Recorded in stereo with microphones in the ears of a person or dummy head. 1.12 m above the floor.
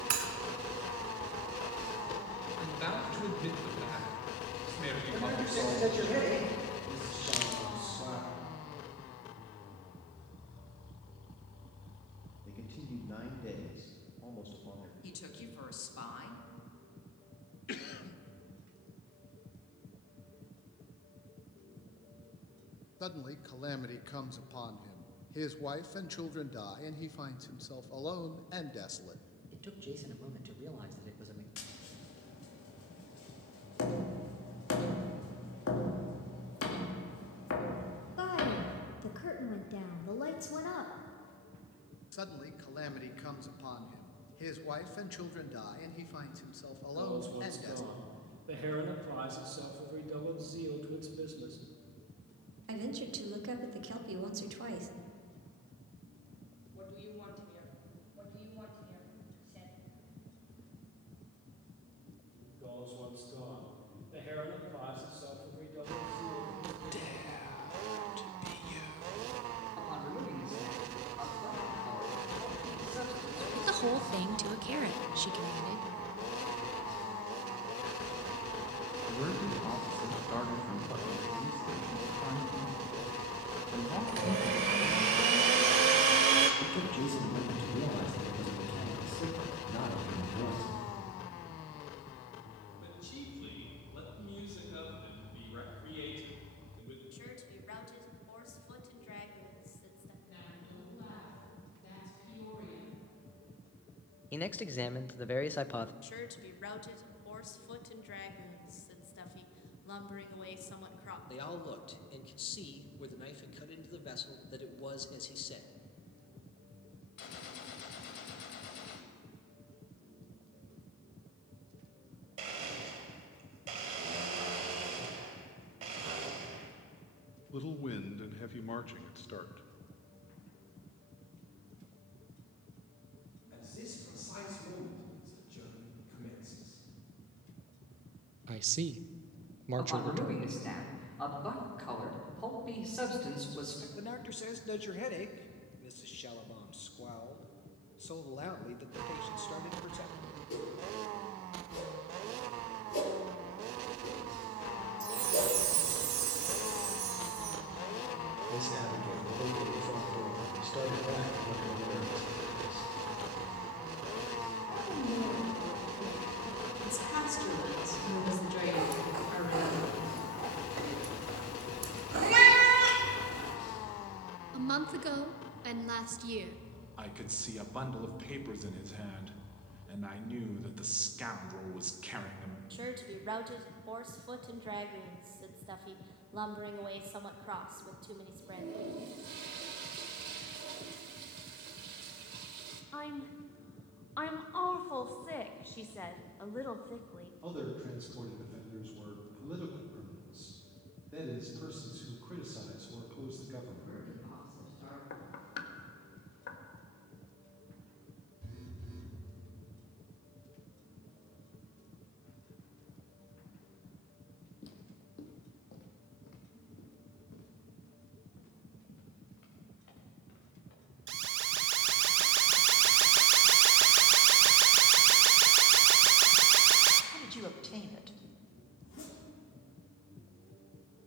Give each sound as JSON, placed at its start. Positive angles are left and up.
{"t": 0.1, "sound": "breaking glass", "side_deg": -55, "distance_m": 1.6}
{"t": 2.6, "sound": "a man speaking", "side_deg": 10, "distance_m": 3.0}
{"t": 5.1, "sound": "a man speaking", "side_deg": -10, "distance_m": 2.5}
{"t": 7.2, "sound": "crushing", "side_deg": 50, "distance_m": 0.7}
{"t": 12.4, "sound": "a man speaking", "side_deg": 15, "distance_m": 1.3}
{"t": 15.0, "sound": "a woman speaking", "side_deg": 75, "distance_m": 2.0}
{"t": 17.7, "sound": "a cough", "side_deg": 55, "distance_m": 1.1}
{"t": 23.0, "sound": "a man speaking", "side_deg": 20, "distance_m": 0.6}
{"t": 29.5, "sound": "a man speaking", "side_deg": -15, "distance_m": 1.7}
{"t": 31.6, "sound": "tapping", "side_deg": 75, "distance_m": 2.5}
{"t": 38.2, "sound": "a woman speaking", "side_deg": 85, "distance_m": 0.8}
{"t": 42.1, "sound": "a man speaking", "side_deg": 75, "distance_m": 1.1}
{"t": 46.8, "sound": "a man speaking", "side_deg": -80, "distance_m": 1.6}
{"t": 52.7, "sound": "a woman speaking", "side_deg": -75, "distance_m": 1.7}
{"t": 56.8, "sound": "a woman speaking", "side_deg": 40, "distance_m": 3.5}
{"t": 58.2, "sound": "a woman speaking", "side_deg": -10, "distance_m": 7.0}
{"t": 62.5, "sound": "a man speaking", "side_deg": -10, "distance_m": 4.0}
{"t": 66.9, "sound": "whispering", "side_deg": 40, "distance_m": 0.7}
{"t": 69.8, "sound": "a man speaking", "side_deg": -5, "distance_m": 2.5}
{"t": 73.5, "sound": "a woman speaking", "side_deg": -40, "distance_m": 0.6}
{"t": 79.1, "sound": "a man speaking", "side_deg": 10, "distance_m": 1.5}
{"t": 84.1, "sound": "a blender", "side_deg": -35, "distance_m": 1.1}
{"t": 86.6, "sound": "a man speaking", "side_deg": 45, "distance_m": 1.7}
{"t": 92.8, "sound": "a man speaking", "side_deg": 80, "distance_m": 4.0}
{"t": 97.1, "sound": "a woman speaking", "side_deg": 80, "distance_m": 2.5}
{"t": 100.2, "sound": "a woman speaking", "side_deg": 50, "distance_m": 6.5}
{"t": 104.3, "sound": "a man speaking", "side_deg": 10, "distance_m": 0.5}
{"t": 106.0, "sound": "a woman speaking", "side_deg": 65, "distance_m": 1.4}
{"t": 111.3, "sound": "a man speaking", "side_deg": 30, "distance_m": 1.3}
{"t": 117.2, "sound": "a gunshot", "side_deg": 50, "distance_m": 1.3}
{"t": 122.4, "sound": "a blender", "side_deg": -35, "distance_m": 1.6}
{"t": 127.5, "sound": "a man speaking", "side_deg": 35, "distance_m": 0.7}
{"t": 133.5, "sound": "a man speaking", "side_deg": 55, "distance_m": 3.5}
{"t": 138.5, "sound": "a man speaking", "side_deg": -40, "distance_m": 0.5}
{"t": 139.8, "sound": "a man speaking", "side_deg": 5, "distance_m": 3.0}
{"t": 143.9, "sound": "a man speaking", "side_deg": 35, "distance_m": 0.9}
{"t": 150.5, "sound": "a whoosh", "side_deg": 60, "distance_m": 6.0}
{"t": 155.0, "sound": "a chime", "side_deg": -50, "distance_m": 1.3}
{"t": 158.5, "sound": "a man speaking", "side_deg": -10, "distance_m": 3.5}
{"t": 164.7, "sound": "a woman speaking", "side_deg": 30, "distance_m": 3.0}
{"t": 166.8, "sound": "a woman speaking", "side_deg": 75, "distance_m": 3.0}
{"t": 168.7, "sound": "a cat meowing", "side_deg": -55, "distance_m": 2.5}
{"t": 174.5, "sound": "a woman speaking", "side_deg": -40, "distance_m": 0.7}
{"t": 177.0, "sound": "a man speaking", "side_deg": -5, "distance_m": 1.4}
{"t": 182.7, "sound": "a woman speaking", "side_deg": -25, "distance_m": 1.0}
{"t": 188.4, "sound": "a toilet flushing", "side_deg": -55, "distance_m": 1.4}
{"t": 192.9, "sound": "a woman speaking", "side_deg": 15, "distance_m": 1.0}
{"t": 197.4, "sound": "a man speaking", "side_deg": -5, "distance_m": 2.5}
{"t": 203.7, "sound": "a man speaking", "side_deg": 40, "distance_m": 6.5}
{"t": 205.1, "sound": "knocking", "side_deg": 60, "distance_m": 1.4}
{"t": 208.4, "sound": "a phone buzzing", "side_deg": -50, "distance_m": 2.5}
{"t": 214.6, "sound": "footsteps", "side_deg": 35, "distance_m": 1.7}
{"t": 221.1, "sound": "an alarm", "side_deg": -70, "distance_m": 0.7}
{"t": 227.1, "sound": "a woman speaking", "side_deg": 5, "distance_m": 1.3}
{"t": 228.8, "sound": "a zipper", "side_deg": 65, "distance_m": 3.5}